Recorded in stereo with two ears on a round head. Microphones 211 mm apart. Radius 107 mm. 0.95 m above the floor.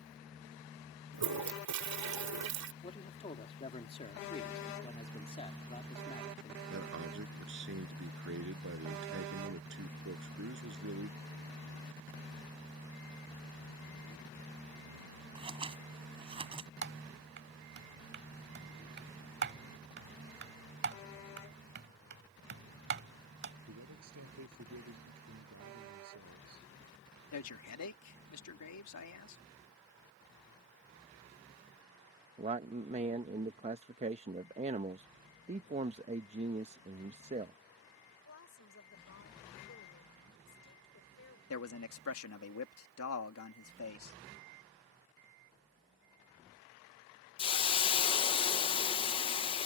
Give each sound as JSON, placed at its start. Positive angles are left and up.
{"t": 1.1, "sound": "a toilet flushing", "side_deg": -75}
{"t": 2.8, "sound": "a man speaking", "side_deg": 25}
{"t": 6.7, "sound": "a man speaking", "side_deg": -55}
{"t": 15.3, "sound": "scissors", "side_deg": -25}
{"t": 16.8, "sound": "typing on a keyboard", "side_deg": -45}
{"t": 23.7, "sound": "a man speaking", "side_deg": -65}
{"t": 27.3, "sound": "a man speaking", "side_deg": 80}
{"t": 32.4, "sound": "a man speaking", "side_deg": -30}
{"t": 38.2, "sound": "a woman speaking", "side_deg": 50}
{"t": 41.5, "sound": "a man speaking", "side_deg": 65}
{"t": 47.4, "sound": "a hiss", "side_deg": 25}